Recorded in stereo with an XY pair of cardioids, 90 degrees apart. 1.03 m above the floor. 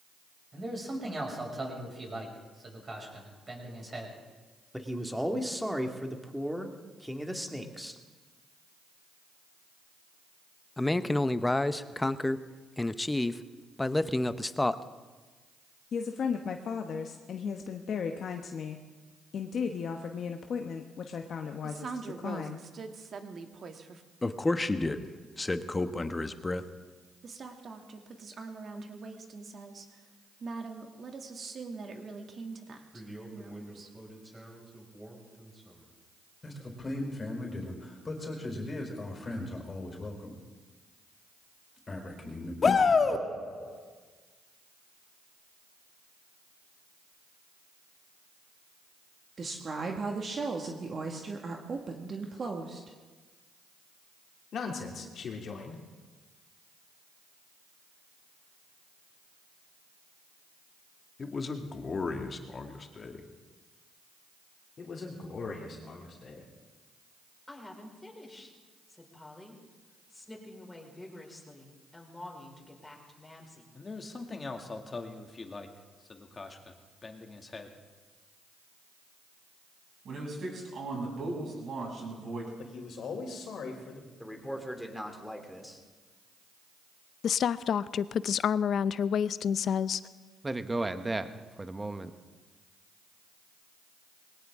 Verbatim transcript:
And there is something else I'll tell you if you like, said Lukashka, bending his head. But he was always sorry for the poor king of the snakes. A man can only rise, conquer, and achieve by lifting up his thought. He is a friend of my father's, and he has been very kind to me. Indeed, he offered me an appointment, which I found it wisest to decline. Stood suddenly poised for... Of course she did, said Cope under his breath. The staff doctor puts his arm around her waist and says, Madam, let us assume that it really came to that. Through the open windows floated sounds of warmth and summer. Just a plain family dinner, but such as it is, our friends are always welcome. I reckon you know. Describe how the shells of the oyster are opened and closed. Nonsense, she rejoined. It was a glorious August day. It was a glorious August day. I haven't finished, said Polly, snipping away vigorously and longing to get back to Mamsie. And there is something else I'll tell you if you like, said Lukashka, bending his head. When it was fixed on, the boat was launched in the void. But he was always sorry for the... The reporter did not like this. The staff doctor puts his arm around her waist and says, Let it go at that for the moment.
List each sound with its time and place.
0.5 s a man speaking: 30° right, 6 m
4.7 s a man speaking: straight ahead, 2 m
10.8 s a man speaking: 15° left, 0.8 m
15.9 s a woman speaking: 60° left, 1.0 m
21.6 s a woman speaking: 50° right, 1.6 m
24.2 s a man speaking: 25° left, 1.1 m
27.2 s a woman speaking: 50° right, 2.5 m
32.9 s a man speaking: 10° right, 6 m
36.4 s a man speaking: 35° left, 5 m
42.6 s a shout: 45° left, 1.7 m
49.4 s a woman speaking: 40° right, 1.7 m
54.5 s a man speaking: 65° left, 3 m
61.2 s a man speaking: 40° left, 2 m
64.8 s a man speaking: 50° left, 3 m
67.5 s a woman speaking: 15° left, 4.5 m
73.8 s a man speaking: 35° left, 2 m
80.0 s a man speaking: 55° right, 7 m
82.6 s a man speaking: 70° left, 3.5 m
84.2 s a man speaking: straight ahead, 3 m
87.2 s a woman speaking: 65° left, 0.5 m
90.4 s a man speaking: 15° right, 1.1 m